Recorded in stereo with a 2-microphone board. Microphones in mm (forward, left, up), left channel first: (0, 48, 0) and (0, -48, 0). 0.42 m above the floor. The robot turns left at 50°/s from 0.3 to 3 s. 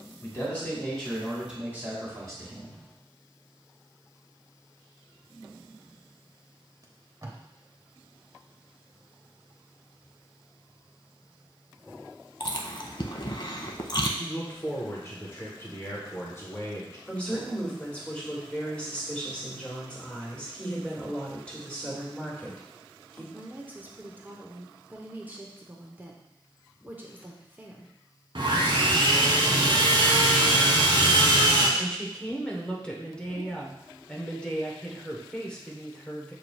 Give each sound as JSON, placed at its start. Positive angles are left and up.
{"t": 0.2, "sound": "a man speaking", "azimuth_deg": 40, "distance_m": 1.9}
{"t": 6.8, "sound": "tape being pulled", "side_deg": -35, "distance_m": 0.8}
{"t": 12.4, "sound": "chewing", "side_deg": 50, "distance_m": 0.5}
{"t": 14.2, "sound": "a man speaking", "side_deg": 25, "distance_m": 1.0}
{"t": 17.1, "sound": "a woman speaking", "side_deg": 10, "distance_m": 1.5}
{"t": 23.3, "sound": "a woman speaking", "side_deg": -20, "distance_m": 0.8}
{"t": 28.4, "sound": "sawing", "side_deg": -65, "distance_m": 0.9}
{"t": 31.8, "sound": "a woman speaking", "side_deg": 10, "distance_m": 0.9}